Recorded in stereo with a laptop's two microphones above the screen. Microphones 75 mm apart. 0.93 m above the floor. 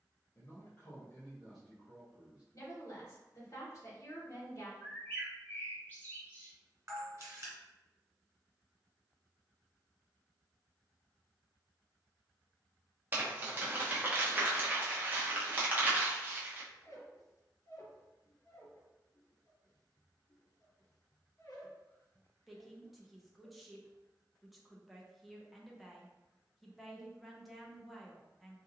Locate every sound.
0.3 s a man speaking: 40° left (ahead or behind), 0.9 m; by 2.4 s 15° right (ahead or behind), 1.2 m
2.5 s a woman speaking: 45° left (ahead or behind), 1.1 m
4.8 s a bird: 25° left (ahead or behind), 0.8 m
6.9 s a camera shutter: 40° right (ahead or behind), 1.6 m
13.1 s crumpling: 25° right (ahead or behind), 0.8 m
16.7 s a squeak: 55° left (ahead or behind), 1.7 m
22.5 s a woman speaking: centre (ahead or behind), 0.6 m